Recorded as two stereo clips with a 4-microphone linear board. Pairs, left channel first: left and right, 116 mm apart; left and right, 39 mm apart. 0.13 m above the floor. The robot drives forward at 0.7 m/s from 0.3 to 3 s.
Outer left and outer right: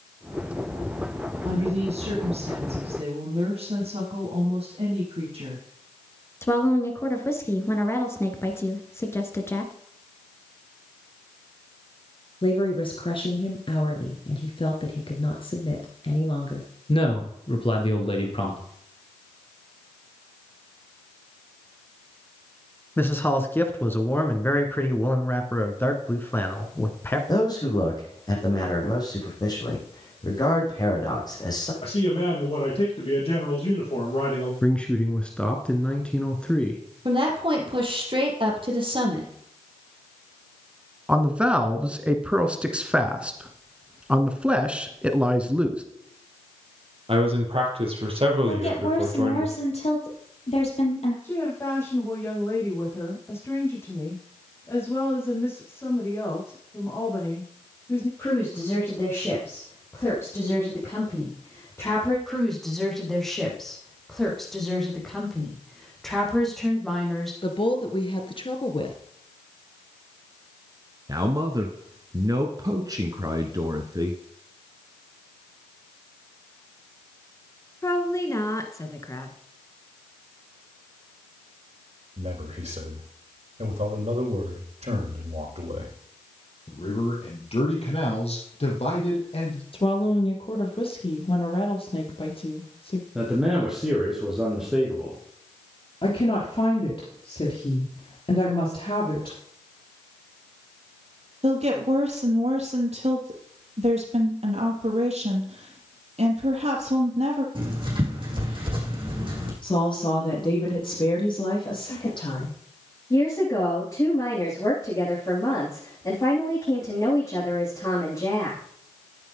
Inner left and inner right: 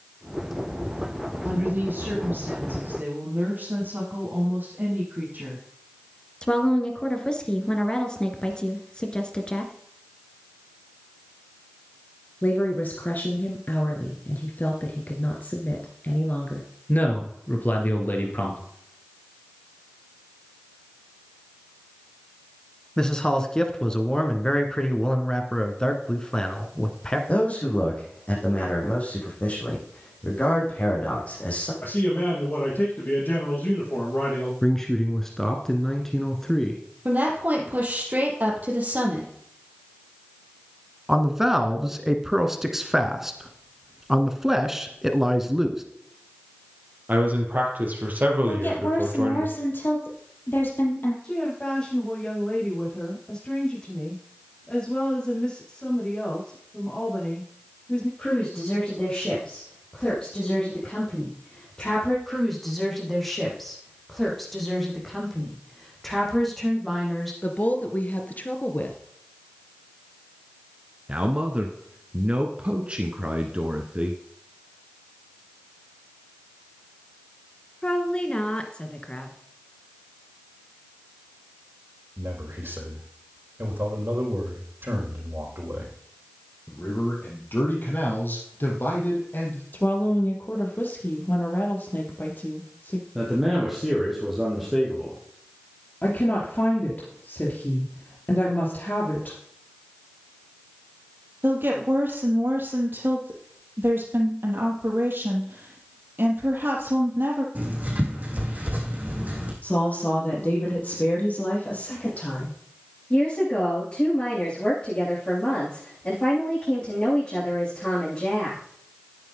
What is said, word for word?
Under these circumstances, they will nurse and suckle almost any creature. Swallowing a quart of whiskey when a rattlesnake bites you, suggested Jack. Slavery was crushing him hourly, and he felt that he could not submit any longer. No, replied the old lady promptly. Missus Hall's gift was a warm and very pretty woolen wrapper of dark blue flannel with par- Those who look at the matter most superficially regard paradox as such. I see a man in what I take to be a general's uniform riding a... Ring shooting was stopped in nineteen oh three. From that point, push straight up to the summit. On the valves, a pearl sticks fast. On the flesh, it lies loose. I was in practice for several years before joining. It gets worse and worse until there's been a... She had a fashionable young lady with her, a stranger to me, as well as a Miss somebody else from Albany, whose crews deserted their ships. Clerks deserted the company. Trapper crews deserted their ships. Clerks deserted the company. Trappers turned miners, the bull that we had the trouble with. Now, Mother, no poaching, cried Dorothy. Probably not, said the crab. Never, he said, and without another word, turned and walked away. River and dirty canals, divided and... Swallowing a quart of whiskey when a rattlesnake bites you. That the man was serious was unmistakable. I cannot find it, said he, and I must have it. They'll get worse and worse until there's been an operation, and perhaps we'll never... Saul saw that David had spared his life a second time. Years ago, two miners worked together for months and finally came to know each other as Tom and Jack.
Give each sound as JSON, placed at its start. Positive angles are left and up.
{"t": 1.4, "sound": "a woman speaking", "side_deg": -65, "distance_m": 5.0}
{"t": 6.4, "sound": "a woman speaking", "side_deg": 20, "distance_m": 2.0}
{"t": 12.4, "sound": "a woman speaking", "side_deg": 45, "distance_m": 1.8}
{"t": 16.9, "sound": "a man speaking", "side_deg": 50, "distance_m": 3.0}
{"t": 23.0, "sound": "a man speaking", "side_deg": 20, "distance_m": 1.6}
{"t": 27.3, "sound": "a man speaking", "side_deg": 35, "distance_m": 5.0}
{"t": 31.8, "sound": "a man speaking", "side_deg": 50, "distance_m": 5.5}
{"t": 34.6, "sound": "a man speaking", "side_deg": 10, "distance_m": 1.3}
{"t": 37.0, "sound": "a woman speaking", "side_deg": -45, "distance_m": 4.0}
{"t": 41.1, "sound": "a man speaking", "side_deg": -10, "distance_m": 1.4}
{"t": 47.1, "sound": "a man speaking", "side_deg": -50, "distance_m": 4.0}
{"t": 48.5, "sound": "a woman speaking", "side_deg": 60, "distance_m": 4.5}
{"t": 51.2, "sound": "a woman speaking", "side_deg": 20, "distance_m": 6.0}
{"t": 58.2, "sound": "a woman speaking", "side_deg": 20, "distance_m": 5.5}
{"t": 62.3, "sound": "a woman speaking", "side_deg": 5, "distance_m": 5.0}
{"t": 67.4, "sound": "a woman speaking", "side_deg": 45, "distance_m": 2.0}
{"t": 71.1, "sound": "a man speaking", "side_deg": -30, "distance_m": 1.2}
{"t": 77.8, "sound": "a woman speaking", "side_deg": 25, "distance_m": 2.0}
{"t": 82.2, "sound": "a man speaking", "side_deg": -75, "distance_m": 4.5}
{"t": 86.7, "sound": "a man speaking", "side_deg": 60, "distance_m": 4.5}
{"t": 89.7, "sound": "a woman speaking", "side_deg": 50, "distance_m": 3.0}
{"t": 93.2, "sound": "a man speaking", "side_deg": -5, "distance_m": 4.0}
{"t": 96.0, "sound": "a woman speaking", "side_deg": 50, "distance_m": 3.0}
{"t": 101.4, "sound": "a woman speaking", "side_deg": -65, "distance_m": 3.5}
{"t": 107.5, "sound": "writing", "side_deg": -45, "distance_m": 5.5}
{"t": 109.6, "sound": "a woman speaking", "side_deg": 45, "distance_m": 6.0}
{"t": 113.1, "sound": "a woman speaking", "side_deg": 30, "distance_m": 8.5}